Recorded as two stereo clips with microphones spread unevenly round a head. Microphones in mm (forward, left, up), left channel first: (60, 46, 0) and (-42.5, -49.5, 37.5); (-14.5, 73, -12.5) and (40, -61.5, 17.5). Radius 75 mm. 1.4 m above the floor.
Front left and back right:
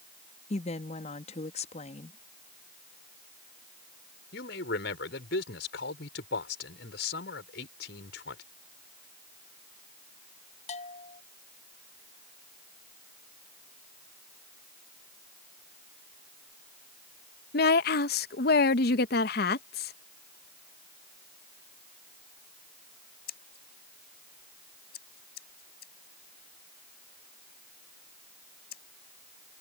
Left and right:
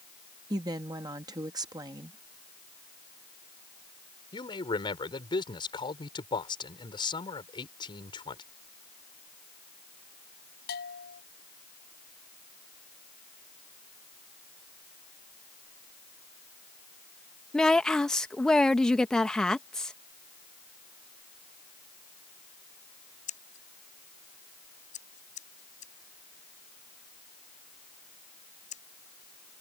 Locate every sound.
0.5 s a woman speaking: 5° right
4.3 s a man speaking: 50° left
10.7 s a bell: 95° left
17.5 s a woman speaking: 25° left
23.3 s scissors: 70° left